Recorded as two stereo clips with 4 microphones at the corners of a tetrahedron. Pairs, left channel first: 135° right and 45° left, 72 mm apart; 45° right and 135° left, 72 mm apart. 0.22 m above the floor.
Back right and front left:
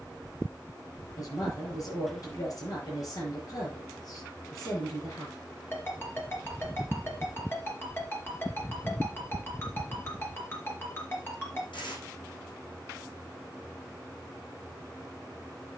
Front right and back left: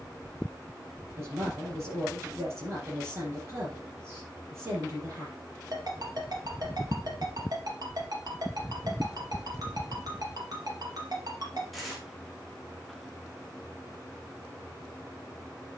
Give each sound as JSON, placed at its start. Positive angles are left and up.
{"t": 1.2, "sound": "a woman speaking", "azimuth_deg": -170, "distance_m": 5.5}
{"t": 5.7, "sound": "a ringtone", "azimuth_deg": 165, "distance_m": 3.0}
{"t": 11.7, "sound": "tearing paper", "azimuth_deg": -135, "distance_m": 3.0}